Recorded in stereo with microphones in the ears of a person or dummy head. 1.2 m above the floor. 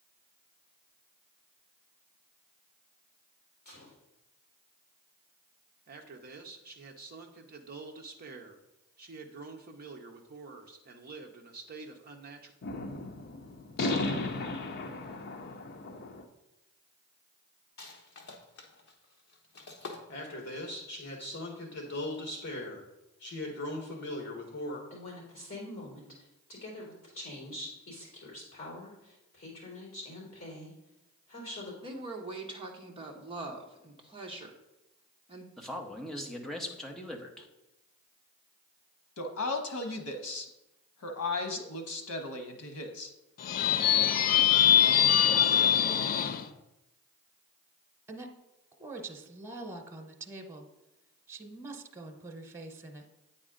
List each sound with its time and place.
3.6 s a gunshot: 50° left (ahead or behind), 2.5 m
5.9 s a man speaking: 45° right (ahead or behind), 0.6 m
12.6 s a gunshot: 55° left (ahead or behind), 0.7 m
17.8 s a rattle: 60° left (ahead or behind), 1.0 m
20.1 s a man speaking: 60° left (ahead or behind), 1.5 m
24.9 s a woman speaking: 45° left (ahead or behind), 3 m
31.8 s a woman speaking: 25° right (ahead or behind), 0.9 m
35.6 s a man speaking: 5° left (ahead or behind), 0.9 m
39.2 s a woman speaking: 85° left, 1.1 m
43.4 s a phone ringing: 45° left (ahead or behind), 0.5 m
48.1 s a woman speaking: 15° right (ahead or behind), 0.7 m